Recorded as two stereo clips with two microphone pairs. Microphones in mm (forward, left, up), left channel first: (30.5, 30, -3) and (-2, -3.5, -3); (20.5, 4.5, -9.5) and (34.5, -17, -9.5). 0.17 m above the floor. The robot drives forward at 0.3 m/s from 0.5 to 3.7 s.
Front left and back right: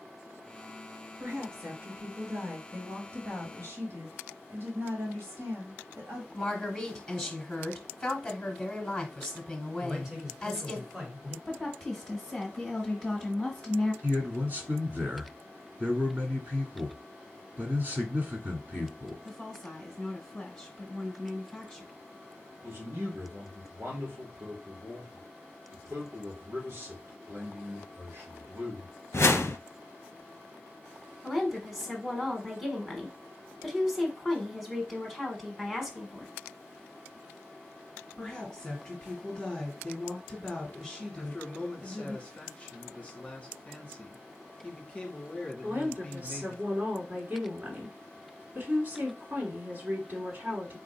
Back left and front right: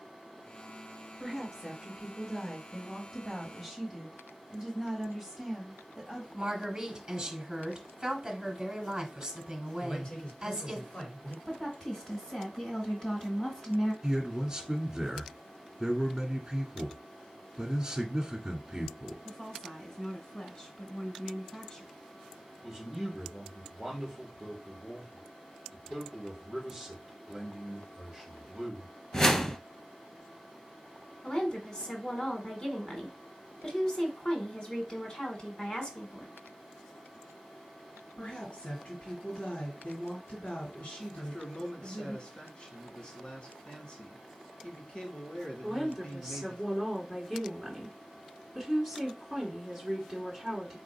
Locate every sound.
1.2 s a woman speaking: 140° right, 3 m; by 6.2 s 150° right, 3.5 m
6.3 s a woman speaking: 30° right, 1.1 m
9.8 s a man speaking: 155° left, 1.9 m
11.4 s a woman speaking: 120° left, 1.5 m
14.0 s a man speaking: 110° right, 1.7 m
19.2 s a woman speaking: 115° left, 1.3 m
22.6 s a man speaking: 150° right, 2.5 m
29.1 s a whoosh: 50° left, 0.5 m
31.2 s a woman speaking: 140° left, 1.1 m
38.2 s a woman speaking: 115° left, 1.5 m
41.2 s a man speaking: 105° left, 1.5 m
45.6 s a woman speaking: 150° right, 2.0 m